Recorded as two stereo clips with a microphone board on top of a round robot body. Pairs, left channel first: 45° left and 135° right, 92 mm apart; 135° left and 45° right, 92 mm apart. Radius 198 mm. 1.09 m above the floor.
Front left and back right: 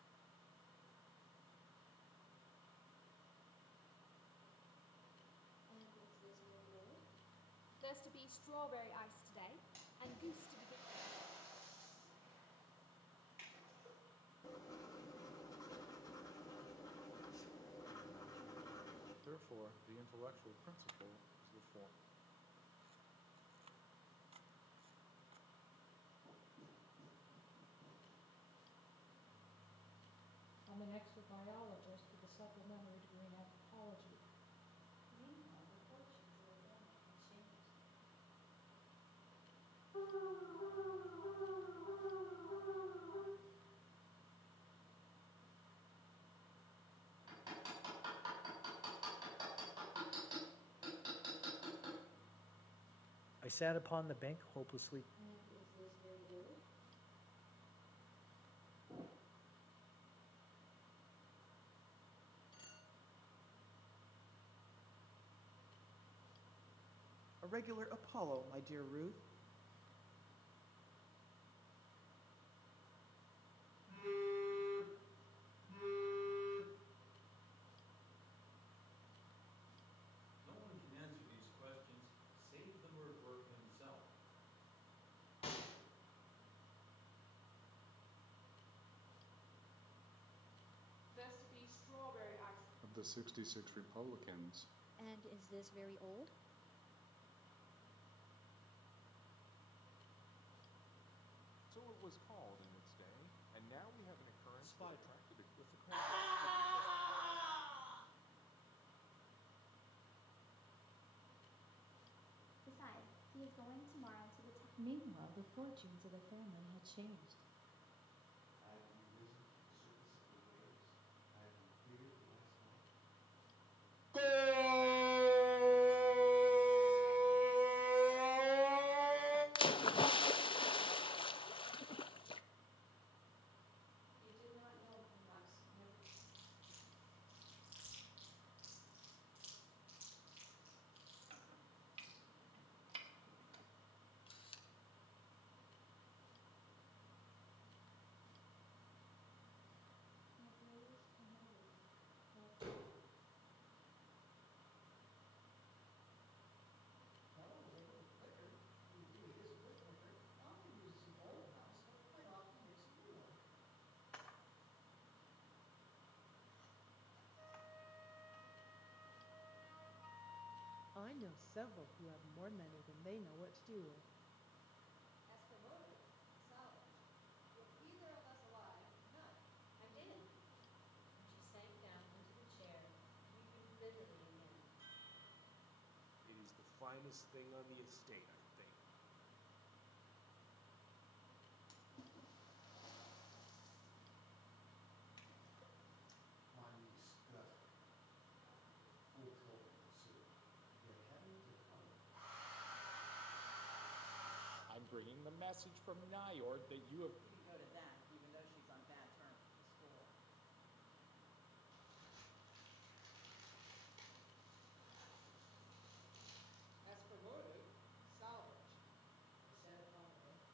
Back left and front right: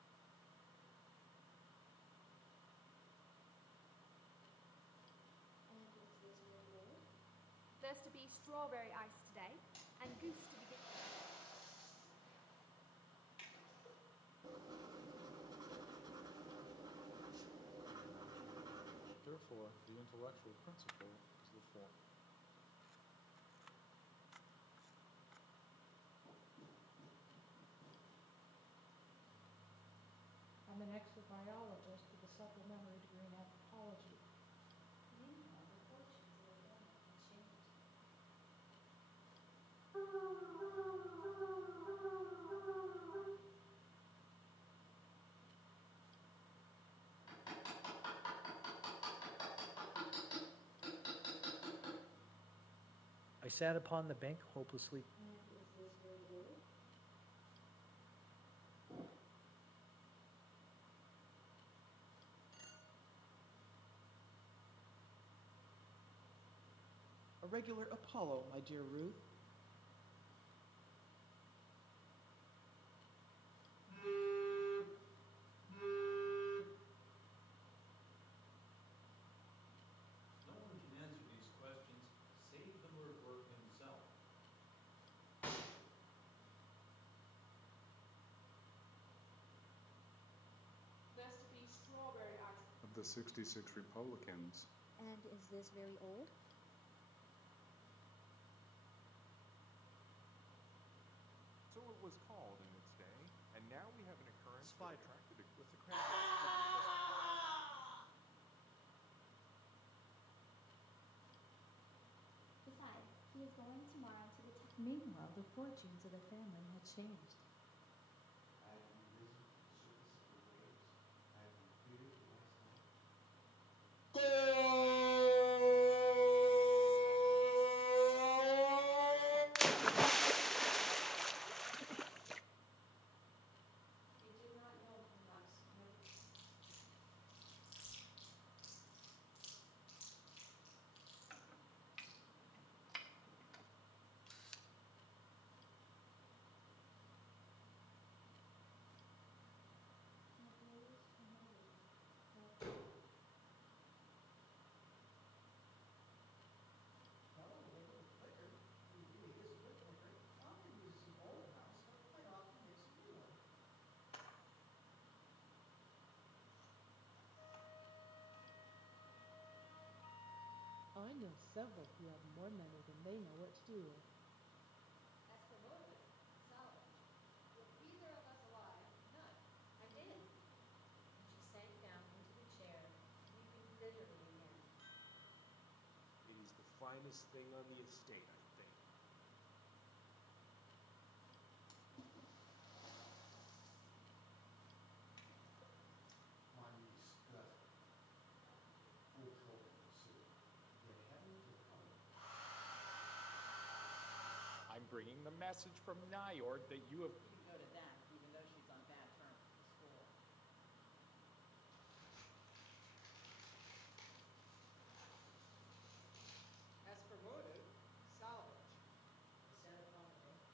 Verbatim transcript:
And what's this one more? There's to be strawberry ice today, and goose to begin with. Therefore, the intellectual principle is the form. I'm an exobiologist with a supplementary degree in anthropology. Meanwhile, the portions of the family can change. I sat upon the bank hopelessly. And is this one more? A regular Apollo, my dear Ruth. No one can answer these questions save the Merfolk himself. There's to be strawberry ice. Of the sixty-six Republicans. And is this very old? So it was called in its day, and now we have an occurrence that attracted a with the crowd. Besides, he is going tomorrow to the town. Meanwhile, the fortunes of the family had changed. I have re-risen to the surface of the waves. I have been cleared the eyesight. You did not know he likes milk. My dearest and my lady, but... Hello, Lady with Clicker. He really is a good clicker. Often uses an old mouse, but quite often makes a new one. I know several who have more money than they know what to do with. As for motive, salvage. With either of us alive, none. I did. And she sank down into the chair, weeping bitterly again. It is the finest thing on the estate, I think. My niece, Gertrude, now enjoyed full court at the Sue, the Academy of the Color. I'm bringing the message from Nyord that you have... She can go to that, even though she's on bad terms with the school. As for motive, salvage. I sat upon the bank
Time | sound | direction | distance
5.7 | a woman speaking | 90° left | 3 m
7.8 | a woman speaking | 30° left | 1.4 m
9.8 | a splash | 160° left | 6 m
14.4 | writing | 5° right | 1.5 m
19.2 | a man speaking | 160° left | 1.2 m
20.9 | a camera shutter | 130° right | 0.6 m
26.2 | knocking | 165° left | 8.5 m
30.7 | a woman speaking | 60° left | 2.0 m
35.1 | a woman speaking | 160° left | 9 m
39.9 | an alarm | 40° left | 2 m
47.3 | hammering | straight behind | 8.5 m
53.4 | a man speaking | 5° left | 0.7 m
55.1 | a woman speaking | 170° right | 9 m
58.9 | a thud | 90° right | 0.7 m
62.5 | a clink | 85° left | 5 m
67.4 | a man speaking | 75° right | 0.7 m
73.9 | a phone buzzing | 165° left | 10 m
80.4 | a man speaking | 160° left | 5.5 m
85.4 | a gunshot | 65° left | 1.7 m
91.2 | a woman speaking | 125° left | 5 m
92.8 | a man speaking | 170° right | 1.1 m
95.0 | a woman speaking | 140° left | 0.7 m
101.7 | a man speaking | 15° left | 1.0 m
104.6 | a man speaking | 50° left | 1.0 m
105.9 | a scream | 150° left | 3.5 m
112.7 | a woman speaking | 110° left | 3 m
114.8 | a woman speaking | 170° right | 1.4 m
118.6 | a man speaking | 175° left | 6.5 m
124.1 | a shout | 150° left | 1.7 m
129.6 | a splash | 50° left | 0.7 m
134.2 | a woman speaking | straight behind | 9 m
136.0 | chewing | 155° left | 6.5 m
141.3 | chopping | 135° right | 0.7 m
144.3 | a camera shutter | 50° left | 1.6 m
150.4 | a woman speaking | 100° left | 2.5 m
152.6 | a door slam | 175° right | 5 m
157.3 | a man speaking | 175° right | 8 m
164.1 | a camera shutter | 125° left | 1.3 m
167.4 | a flute | 150° left | 1.8 m
170.9 | a woman speaking | 35° right | 0.7 m
175.3 | a woman speaking | 165° left | 3 m
179.8 | a woman speaking | 75° left | 5 m
184.8 | a chime | 165° left | 9.5 m
186.2 | a man speaking | 175° left | 1.3 m
191.7 | a splash | 90° left | 1.5 m
196.5 | a man speaking | 170° left | 7 m
202.1 | a hair dryer | 150° left | 5.5 m
204.7 | a man speaking | 125° right | 0.7 m
207.2 | a woman speaking | 170° left | 2.5 m
211.7 | a crack | straight behind | 6 m
216.8 | a woman speaking | 170° right | 3 m
219.5 | a man speaking | 170° right | 7.5 m